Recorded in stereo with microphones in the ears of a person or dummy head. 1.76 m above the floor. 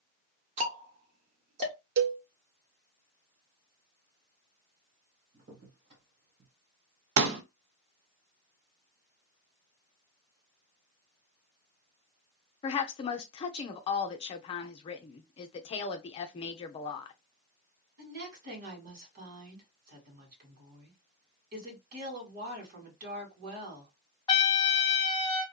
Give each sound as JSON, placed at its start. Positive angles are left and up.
{"t": 0.6, "sound": "ticking", "side_deg": -45, "distance_m": 0.9}
{"t": 2.0, "sound": "a cowbell", "side_deg": -60, "distance_m": 0.5}
{"t": 5.3, "sound": "a crack", "side_deg": -60, "distance_m": 1.8}
{"t": 7.2, "sound": "a pop", "side_deg": -75, "distance_m": 0.6}
{"t": 12.6, "sound": "a woman speaking", "side_deg": 40, "distance_m": 0.5}
{"t": 18.0, "sound": "a woman speaking", "side_deg": -60, "distance_m": 1.8}
{"t": 24.3, "sound": "a trumpet", "side_deg": 25, "distance_m": 0.8}